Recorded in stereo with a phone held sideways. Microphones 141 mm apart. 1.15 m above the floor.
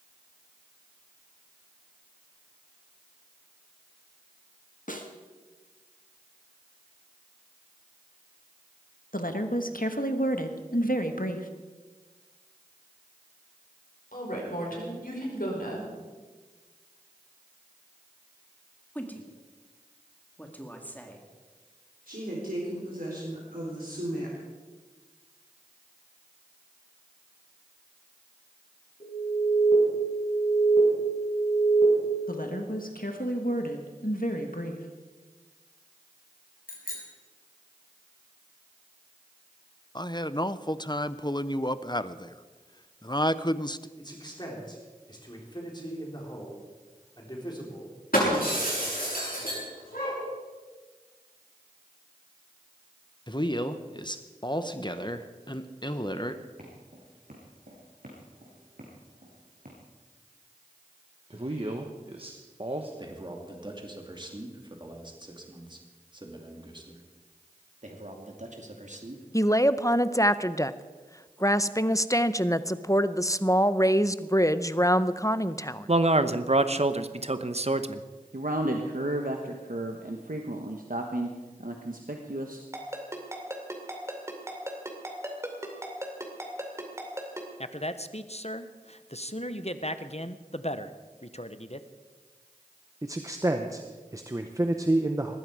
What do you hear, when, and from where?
4.9 s a snare drum: 65° left (ahead or behind), 1.5 m
9.1 s a woman speaking: 75° left (ahead or behind), 1.4 m
14.1 s a woman speaking: 80° left, 5 m
18.9 s a woman speaking: 10° left (ahead or behind), 2 m
22.1 s a woman speaking: 85° right, 4 m
29.0 s an alarm: 50° left (ahead or behind), 6.5 m
32.3 s a woman speaking: 80° left, 1.4 m
36.7 s a bicycle bell: 85° left, 4 m
40.0 s a man speaking: 30° left (ahead or behind), 0.5 m
44.0 s a man speaking: 30° left (ahead or behind), 4 m
48.1 s breaking glass: 80° left, 7 m
53.3 s a man speaking: 30° left (ahead or behind), 0.8 m
56.6 s footsteps: 70° right (ahead or behind), 6 m
61.3 s a man speaking: 40° right (ahead or behind), 1.2 m
63.0 s a man speaking: 35° right (ahead or behind), 2.5 m
67.8 s a man speaking: 55° right (ahead or behind), 2.5 m
69.3 s a woman speaking: 20° left (ahead or behind), 0.6 m
75.9 s a man speaking: 45° right (ahead or behind), 0.8 m
78.3 s a man speaking: 75° right (ahead or behind), 1.2 m
82.7 s a ringtone: 20° right (ahead or behind), 2.5 m
87.6 s a man speaking: 50° left (ahead or behind), 0.8 m
93.0 s a man speaking: 20° right (ahead or behind), 0.8 m